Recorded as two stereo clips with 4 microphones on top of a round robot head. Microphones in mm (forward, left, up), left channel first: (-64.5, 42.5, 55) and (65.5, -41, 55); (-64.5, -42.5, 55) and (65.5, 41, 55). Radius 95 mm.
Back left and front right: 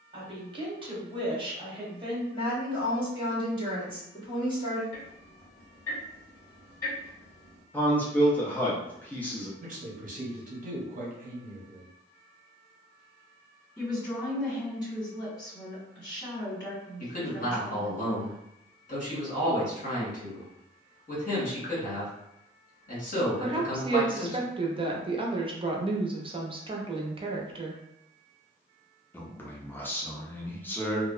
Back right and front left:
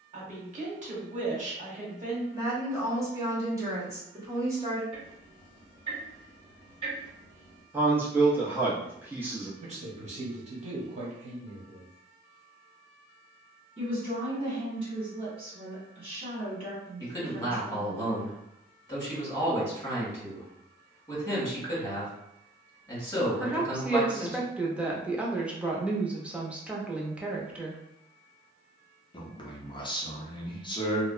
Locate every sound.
0.1 s a woman speaking: 15° left, 1.2 m
2.3 s a woman speaking: 100° left, 1.5 m
4.9 s ticking: 80° left, 1.6 m
7.7 s a man speaking: 85° left, 0.7 m
9.6 s a man speaking: 5° right, 1.1 m
13.8 s a woman speaking: 80° left, 1.8 m
17.0 s a man speaking: 145° left, 1.8 m
23.4 s a woman speaking: 40° right, 0.6 m
29.1 s a man speaking: 150° right, 0.7 m